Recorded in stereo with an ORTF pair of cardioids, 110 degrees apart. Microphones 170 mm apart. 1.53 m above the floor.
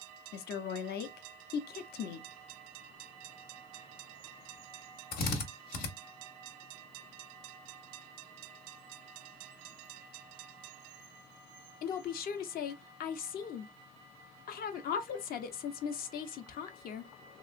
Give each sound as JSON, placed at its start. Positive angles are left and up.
{"t": 0.3, "sound": "a woman speaking", "azimuth_deg": 70, "distance_m": 0.7}
{"t": 5.1, "sound": "a drill", "azimuth_deg": 65, "distance_m": 1.1}
{"t": 11.8, "sound": "a woman speaking", "azimuth_deg": 60, "distance_m": 0.8}